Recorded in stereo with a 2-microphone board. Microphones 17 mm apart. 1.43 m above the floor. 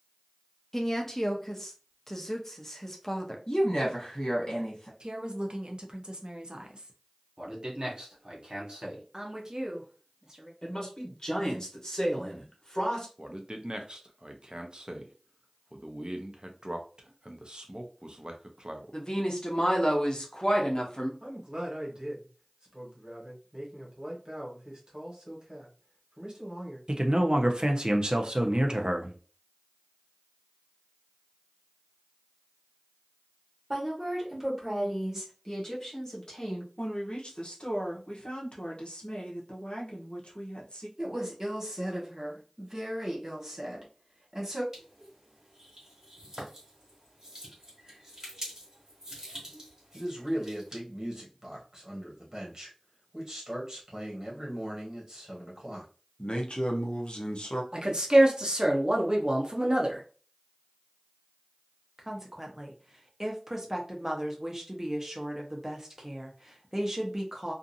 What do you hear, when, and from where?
0.7 s a woman speaking: 25° left (ahead or behind), 0.6 m
3.5 s a woman speaking: 45° left (ahead or behind), 1.5 m
5.0 s a woman speaking: 65° right (ahead or behind), 0.6 m
7.4 s a man speaking: 50° right (ahead or behind), 1.3 m
9.1 s a woman speaking: 35° right (ahead or behind), 0.8 m
10.6 s a man speaking: 35° left (ahead or behind), 1.1 m
13.2 s a man speaking: 55° right (ahead or behind), 0.6 m
18.9 s a woman speaking: 50° left (ahead or behind), 0.9 m
21.2 s a man speaking: 50° right (ahead or behind), 1.2 m
26.9 s a man speaking: 55° right (ahead or behind), 0.5 m
33.7 s a woman speaking: 25° right (ahead or behind), 1.0 m
35.5 s a woman speaking: 35° left (ahead or behind), 1.3 m
36.8 s a woman speaking: 75° left (ahead or behind), 0.8 m
41.0 s a woman speaking: 25° right (ahead or behind), 1.2 m
44.7 s crushing: 35° right (ahead or behind), 1.4 m
49.9 s a man speaking: 40° right (ahead or behind), 1.3 m
56.2 s a man speaking: 65° left (ahead or behind), 0.7 m
57.7 s a man speaking: 50° right (ahead or behind), 0.8 m
62.0 s a woman speaking: 30° right (ahead or behind), 0.7 m